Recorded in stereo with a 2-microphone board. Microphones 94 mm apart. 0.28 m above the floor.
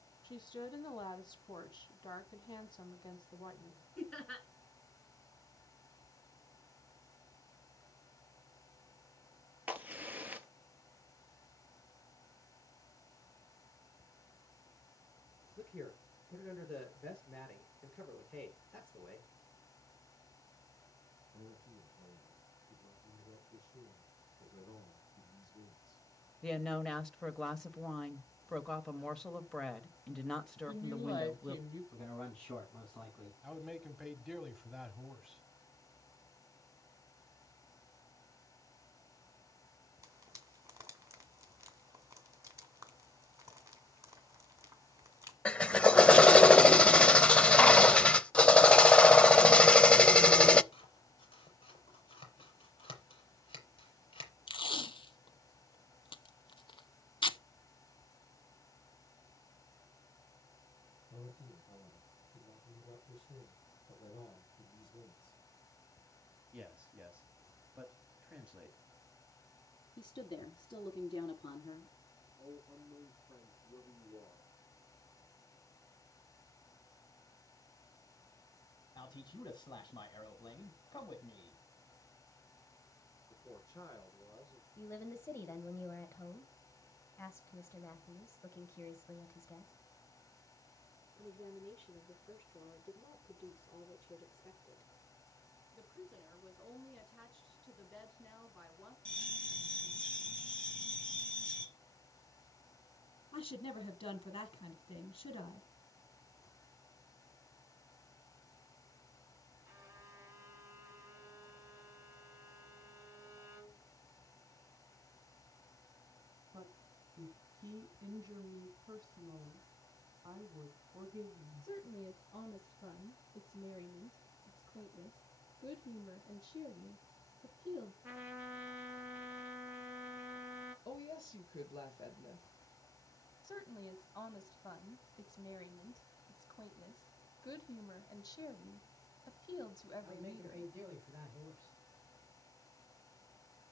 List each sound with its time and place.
0.2 s a woman speaking: 50° left (ahead or behind), 2.5 m
4.0 s laughter: 10° left (ahead or behind), 4 m
9.7 s a crack: 20° right (ahead or behind), 1.5 m
15.6 s a man speaking: 15° left (ahead or behind), 6.5 m
21.3 s a man speaking: 40° left (ahead or behind), 5 m
26.4 s a woman speaking: 5° left (ahead or behind), 0.9 m
30.6 s a woman speaking: 45° left (ahead or behind), 1.7 m
31.9 s a man speaking: 10° left (ahead or behind), 3 m
33.4 s a man speaking: 5° right (ahead or behind), 1.4 m
40.0 s frying: 35° right (ahead or behind), 2.5 m
45.5 s a drill: 10° left (ahead or behind), 0.5 m
50.7 s scissors: 65° left (ahead or behind), 5 m
54.5 s tape being pulled: 60° left (ahead or behind), 0.7 m
61.1 s a man speaking: 65° left (ahead or behind), 5 m
66.5 s a man speaking: 10° right (ahead or behind), 1.9 m
70.0 s a woman speaking: 50° left (ahead or behind), 5.5 m
72.4 s a man speaking: 5° left (ahead or behind), 6 m
79.0 s a man speaking: 55° left (ahead or behind), 1.9 m
83.3 s a man speaking: 35° left (ahead or behind), 4 m
84.8 s a woman speaking: 25° left (ahead or behind), 1.6 m
91.2 s a woman speaking: 25° left (ahead or behind), 6.5 m
95.7 s a woman speaking: 10° left (ahead or behind), 4.5 m
99.0 s a bell: 10° left (ahead or behind), 3.5 m
103.3 s a woman speaking: 75° left (ahead or behind), 3.5 m
109.7 s a violin: 30° right (ahead or behind), 1.6 m
116.5 s a woman speaking: 40° right (ahead or behind), 2 m
121.6 s a woman speaking: 40° left (ahead or behind), 5.5 m
128.0 s a trumpet: 20° right (ahead or behind), 1.9 m
130.8 s a woman speaking: 40° left (ahead or behind), 4.5 m
133.4 s a woman speaking: 45° left (ahead or behind), 2 m
140.0 s a man speaking: 30° right (ahead or behind), 5 m